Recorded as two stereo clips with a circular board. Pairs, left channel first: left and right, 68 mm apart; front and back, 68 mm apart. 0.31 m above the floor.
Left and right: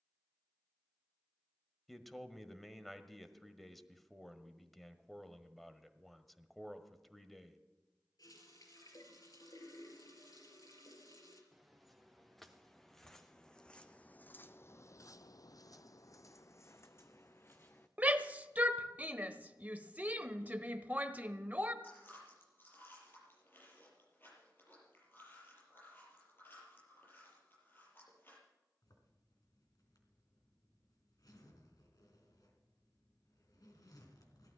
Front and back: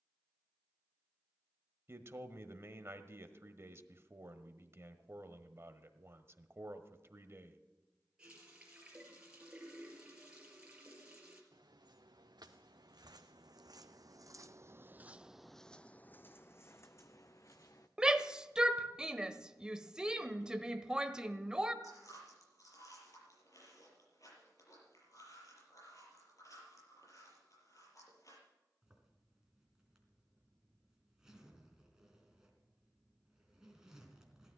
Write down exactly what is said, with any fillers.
He had told me the main idea three days before, and we began quarreling about it at once, and quarreled for three days. Mister Penis, you seem to be pointing north.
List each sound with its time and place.
1.9 s a man speaking: straight behind, 1.2 m
8.2 s a running tap: 105° left, 5 m
11.5 s footsteps: 175° right, 2 m; by 17.9 s 35° left, 1.6 m
18.0 s a shout: 120° right, 0.9 m
21.8 s chewing: 35° left, 6.5 m
28.8 s a zipper: 100° left, 3.5 m